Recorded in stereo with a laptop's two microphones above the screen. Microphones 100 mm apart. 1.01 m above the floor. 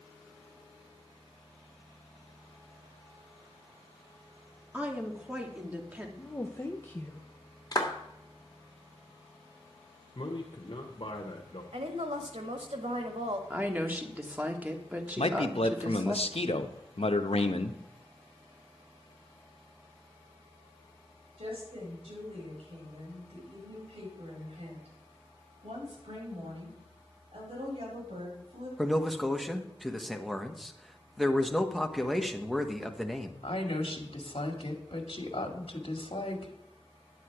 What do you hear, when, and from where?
4.7 s a woman speaking: 10° right (ahead or behind), 2.5 m
6.2 s a woman speaking: 20° left (ahead or behind), 0.6 m
7.7 s a clap: 40° left (ahead or behind), 1.9 m
10.2 s a man speaking: 50° left (ahead or behind), 1.3 m
11.7 s a woman speaking: 70° right (ahead or behind), 1.5 m
13.5 s a woman speaking: 15° right (ahead or behind), 1.7 m
15.2 s a man speaking: 70° left (ahead or behind), 0.9 m
21.4 s a woman speaking: 75° right (ahead or behind), 5.5 m
25.6 s a woman speaking: 70° right (ahead or behind), 7 m
28.8 s a man speaking: 5° left (ahead or behind), 1.4 m
33.4 s a woman speaking: 65° left (ahead or behind), 1.9 m